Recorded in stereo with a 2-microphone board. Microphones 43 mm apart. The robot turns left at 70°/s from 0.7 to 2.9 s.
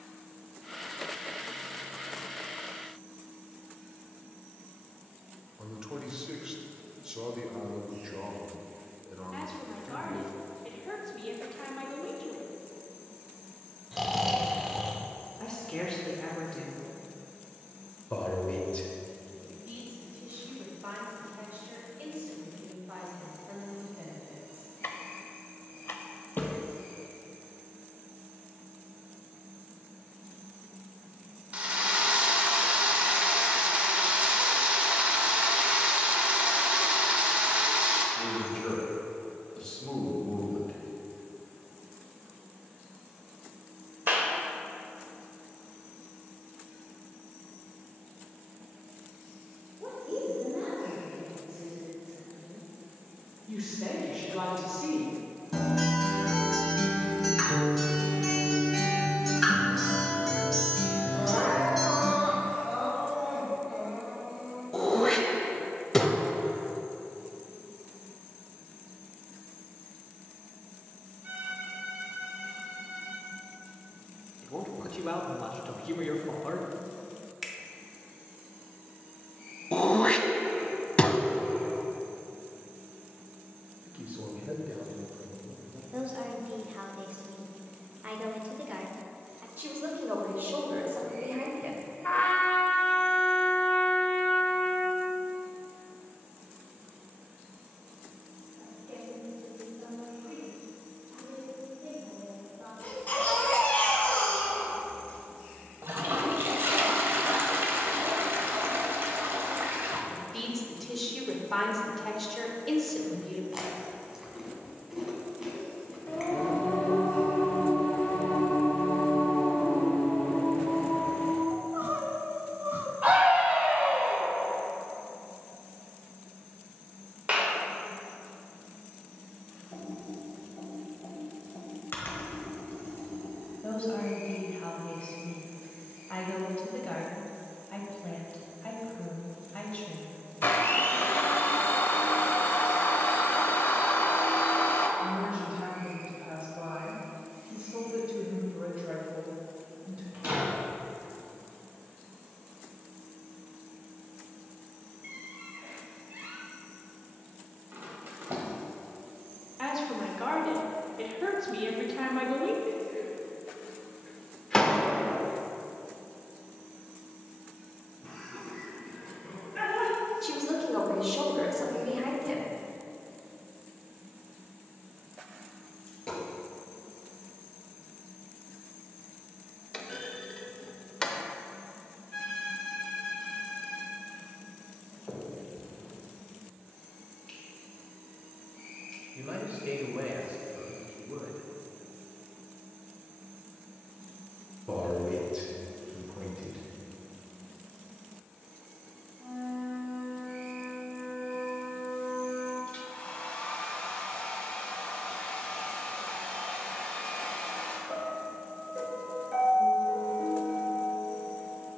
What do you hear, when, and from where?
5.6 s a man speaking: 20° right (ahead or behind), 1.0 m
9.3 s a woman speaking: 10° left (ahead or behind), 0.9 m
13.9 s snoring: 5° right (ahead or behind), 0.6 m
15.4 s a woman speaking: 20° left (ahead or behind), 1.0 m
18.1 s a man speaking: 30° left (ahead or behind), 1.1 m
19.4 s a woman speaking: 45° right (ahead or behind), 2.5 m
24.8 s ticking: 70° left (ahead or behind), 0.5 m
26.4 s a thud: 50° left (ahead or behind), 1.2 m
31.5 s a drill: 35° right (ahead or behind), 0.9 m
38.1 s a man speaking: 15° left (ahead or behind), 2.5 m
44.1 s a clap: 55° right (ahead or behind), 1.1 m
49.8 s a woman speaking: 30° right (ahead or behind), 1.4 m
53.5 s a woman speaking: 15° right (ahead or behind), 1.3 m
55.5 s a guitar: 5° left (ahead or behind), 2 m
61.1 s crying: 10° right (ahead or behind), 1.9 m
64.7 s throat clearing: 10° left (ahead or behind), 0.9 m
71.2 s a violin: 40° right (ahead or behind), 2.5 m
74.4 s a man speaking: 20° left (ahead or behind), 0.8 m
77.4 s a finger snap: 5° right (ahead or behind), 0.7 m
79.7 s throat clearing: 30° left (ahead or behind), 0.5 m
83.8 s a man speaking: 40° right (ahead or behind), 1.1 m
85.9 s a woman speaking: 35° right (ahead or behind), 0.9 m
89.6 s a woman speaking: 50° right (ahead or behind), 1.5 m
92.0 s a trumpet: 40° left (ahead or behind), 0.7 m
98.6 s a woman speaking: 60° right (ahead or behind), 2.5 m
102.8 s a baby crying: 45° left (ahead or behind), 1.6 m
105.8 s a toilet flushing: 60° right (ahead or behind), 0.8 m
110.1 s a woman speaking: centre (ahead or behind), 1.2 m
113.5 s chewing: 15° right (ahead or behind), 1.5 m
116.1 s singing: 45° left (ahead or behind), 2.5 m
121.5 s crying: 55° right (ahead or behind), 0.8 m
123.0 s a scream: 35° right (ahead or behind), 1.4 m
127.3 s a clap: 35° right (ahead or behind), 1.3 m
129.7 s typing on a keyboard: 60° left (ahead or behind), 1.4 m
133.6 s a woman speaking: 35° left (ahead or behind), 1.6 m
140.4 s a blender: 60° left (ahead or behind), 0.6 m
145.0 s a woman speaking: 30° right (ahead or behind), 2 m
150.1 s a door slam: 45° right (ahead or behind), 2.5 m
155.0 s a squeak: 55° right (ahead or behind), 1.3 m
159.6 s a woman speaking: 10° right (ahead or behind), 0.9 m
162.7 s a door slam: 15° left (ahead or behind), 0.8 m
168.0 s laughter: 5° left (ahead or behind), 1.6 m
170.2 s a woman speaking: 5° right (ahead or behind), 1.4 m
175.9 s a dropped coin: 15° left (ahead or behind), 2.5 m
179.7 s a clunk: 20° left (ahead or behind), 0.7 m
182.1 s a violin: 30° left (ahead or behind), 2.5 m
185.1 s a finger snap: 10° left (ahead or behind), 2.5 m
189.2 s a man speaking: 40° right (ahead or behind), 1.4 m
194.7 s a man speaking: 25° right (ahead or behind), 1.2 m
199.2 s a flute: 35° right (ahead or behind), 2 m
202.7 s a hair dryer: 35° left (ahead or behind), 1.1 m
207.9 s a piano: 10° right (ahead or behind), 1.8 m